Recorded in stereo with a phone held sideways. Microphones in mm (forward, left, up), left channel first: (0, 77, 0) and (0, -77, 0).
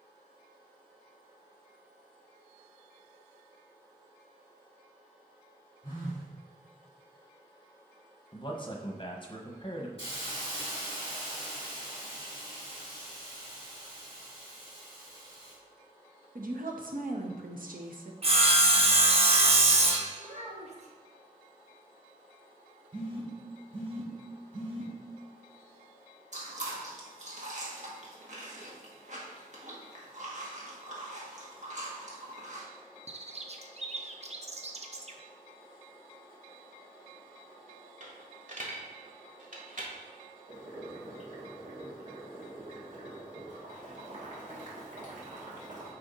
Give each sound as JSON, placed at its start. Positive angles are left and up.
{"t": 5.8, "sound": "a phone buzzing", "side_deg": 30, "distance_m": 2.5}
{"t": 8.3, "sound": "a man speaking", "side_deg": 30, "distance_m": 0.9}
{"t": 10.0, "sound": "a hiss", "side_deg": 40, "distance_m": 2.5}
{"t": 16.4, "sound": "a woman speaking", "side_deg": -65, "distance_m": 1.0}
{"t": 18.2, "sound": "sawing", "side_deg": -40, "distance_m": 0.9}
{"t": 20.2, "sound": "a child speaking", "side_deg": -45, "distance_m": 1.4}
{"t": 22.9, "sound": "a phone buzzing", "side_deg": -40, "distance_m": 1.7}
{"t": 26.3, "sound": "chewing", "side_deg": -50, "distance_m": 1.4}
{"t": 33.1, "sound": "a bird", "side_deg": -45, "distance_m": 0.6}
{"t": 38.0, "sound": "a dropped coin", "side_deg": -60, "distance_m": 1.2}
{"t": 40.5, "sound": "boiling", "side_deg": -60, "distance_m": 1.9}